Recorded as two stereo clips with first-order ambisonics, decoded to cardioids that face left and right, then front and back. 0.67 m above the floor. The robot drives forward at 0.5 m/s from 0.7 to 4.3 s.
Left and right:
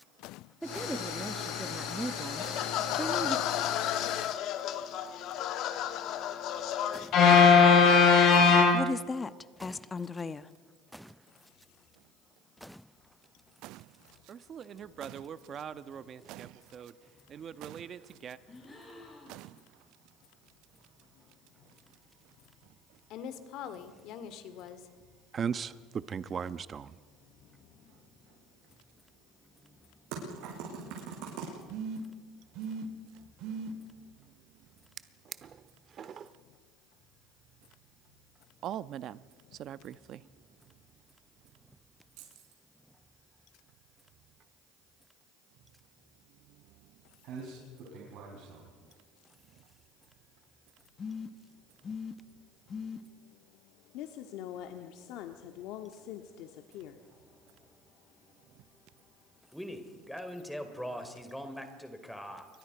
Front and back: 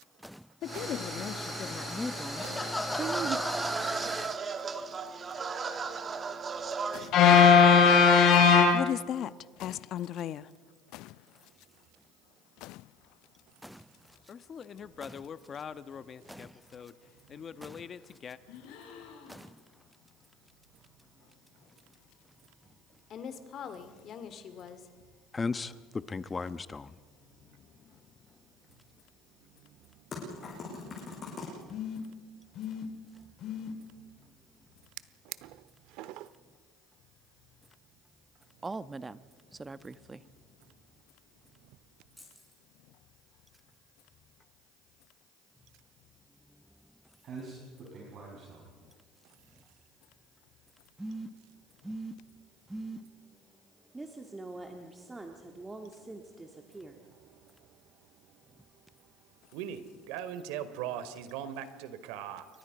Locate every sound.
0.6 s a woman speaking: 10° right, 1.1 m; by 3.4 s 165° right, 1.0 m
2.4 s laughter: 70° left, 1.6 m; by 7.1 s 115° left, 1.6 m
7.1 s a car horn: 45° left, 8.5 m
8.7 s a woman speaking: 25° left, 0.6 m
14.3 s a man speaking: 50° right, 0.8 m
18.5 s a gasp: 15° left, 5.5 m
23.1 s a woman speaking: 55° left, 2.0 m
25.3 s a man speaking: 60° right, 0.5 m
30.1 s typing on a keyboard: 65° right, 8.5 m
31.7 s a phone buzzing: 55° right, 2 m
35.0 s a drawer: 150° right, 0.8 m
38.6 s a woman speaking: 110° right, 0.6 m
42.2 s keys jangling: 90° right, 5 m
47.2 s a man speaking: 125° right, 5.5 m
51.0 s a phone buzzing: 105° left, 1.0 m
53.9 s a woman speaking: 100° left, 1.4 m
59.5 s a man speaking: straight behind, 2 m